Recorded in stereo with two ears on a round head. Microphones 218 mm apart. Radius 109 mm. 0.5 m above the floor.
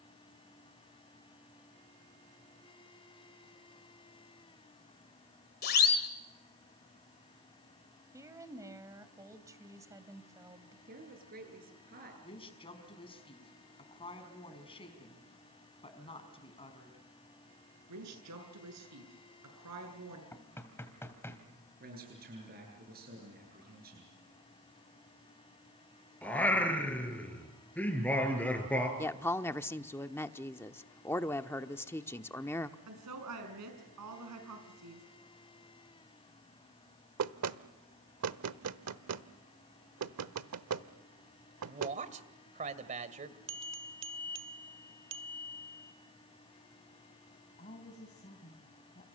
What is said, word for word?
Here and there, old trees had been felled. Gary was greatly surprised. Lynch jumped to his feet, a cry of warning shaken, but not to be uttered. Lynch jumped to his feet, a cry of warning. Ransford turned back with a sudden apprehension. Yet Paul never seems to have met Jesus, or to have heard of his teachings or miracles. And so I omit all the hypotheses. What? Cried the Badger.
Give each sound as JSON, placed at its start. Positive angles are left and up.
{"t": 5.6, "sound": "a siren", "side_deg": 40, "distance_m": 2.0}
{"t": 8.1, "sound": "a woman speaking", "side_deg": -15, "distance_m": 2.5}
{"t": 10.9, "sound": "a woman speaking", "side_deg": -40, "distance_m": 7.0}
{"t": 12.2, "sound": "a woman speaking", "side_deg": 20, "distance_m": 5.5}
{"t": 17.9, "sound": "a woman speaking", "side_deg": -75, "distance_m": 8.0}
{"t": 20.3, "sound": "knocking", "side_deg": 10, "distance_m": 2.5}
{"t": 21.8, "sound": "a man speaking", "side_deg": -40, "distance_m": 8.5}
{"t": 26.2, "sound": "singing", "side_deg": 5, "distance_m": 3.5}
{"t": 29.0, "sound": "a woman speaking", "side_deg": 10, "distance_m": 0.9}
{"t": 32.9, "sound": "a woman speaking", "side_deg": -75, "distance_m": 5.0}
{"t": 37.2, "sound": "knocking", "side_deg": -70, "distance_m": 1.0}
{"t": 41.6, "sound": "a man speaking", "side_deg": -30, "distance_m": 2.0}
{"t": 43.5, "sound": "a bell", "side_deg": -55, "distance_m": 2.0}
{"t": 47.6, "sound": "a woman speaking", "side_deg": 30, "distance_m": 3.0}